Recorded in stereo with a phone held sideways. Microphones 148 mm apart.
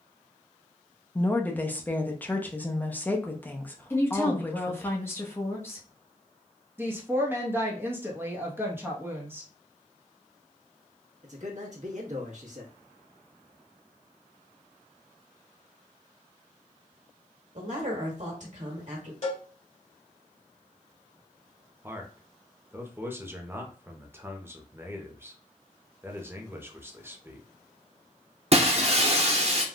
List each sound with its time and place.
1.1 s a woman speaking: 10° left (ahead or behind), 0.6 m
3.9 s a woman speaking: 15° left (ahead or behind), 0.8 m
6.8 s a woman speaking: 15° right (ahead or behind), 0.9 m
11.2 s a man speaking: 55° right (ahead or behind), 1.2 m
17.6 s a man speaking: 55° right (ahead or behind), 1.5 m
19.2 s a cowbell: 50° left (ahead or behind), 1.8 m
21.8 s a man speaking: 15° right (ahead or behind), 0.7 m
28.5 s breaking glass: 45° right (ahead or behind), 0.6 m